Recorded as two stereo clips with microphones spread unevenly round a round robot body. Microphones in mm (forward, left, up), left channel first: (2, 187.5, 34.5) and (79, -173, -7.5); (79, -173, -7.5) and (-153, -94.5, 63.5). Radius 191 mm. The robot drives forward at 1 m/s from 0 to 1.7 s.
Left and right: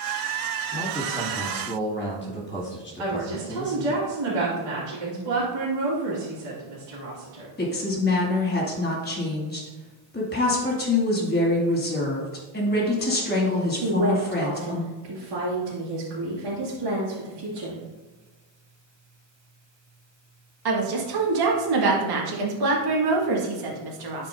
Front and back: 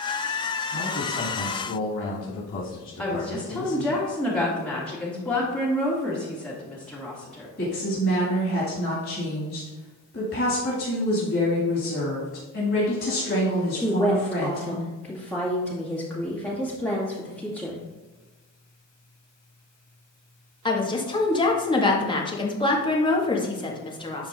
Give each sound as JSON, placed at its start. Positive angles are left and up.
{"t": 0.7, "sound": "a man speaking", "azimuth_deg": 20, "distance_m": 3.5}
{"t": 3.0, "sound": "a woman speaking", "azimuth_deg": -105, "distance_m": 2.0}
{"t": 7.6, "sound": "a woman speaking", "azimuth_deg": 35, "distance_m": 2.5}
{"t": 13.8, "sound": "a woman speaking", "azimuth_deg": -100, "distance_m": 2.0}
{"t": 20.6, "sound": "a woman speaking", "azimuth_deg": -80, "distance_m": 1.8}